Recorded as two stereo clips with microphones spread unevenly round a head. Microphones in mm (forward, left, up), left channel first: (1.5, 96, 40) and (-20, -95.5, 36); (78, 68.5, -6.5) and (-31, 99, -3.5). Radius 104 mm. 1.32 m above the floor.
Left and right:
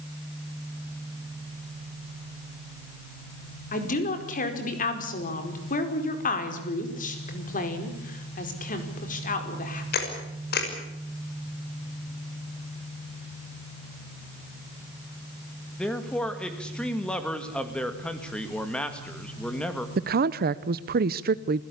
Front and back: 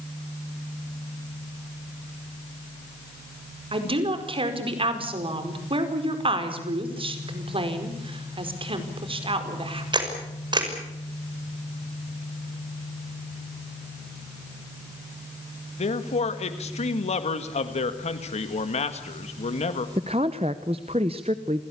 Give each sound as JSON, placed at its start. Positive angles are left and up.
{"t": 3.7, "sound": "a woman speaking", "azimuth_deg": 130, "distance_m": 4.5}
{"t": 9.9, "sound": "a camera shutter", "azimuth_deg": 120, "distance_m": 6.0}
{"t": 15.8, "sound": "a man speaking", "azimuth_deg": 0, "distance_m": 1.9}
{"t": 20.0, "sound": "a woman speaking", "azimuth_deg": -135, "distance_m": 0.6}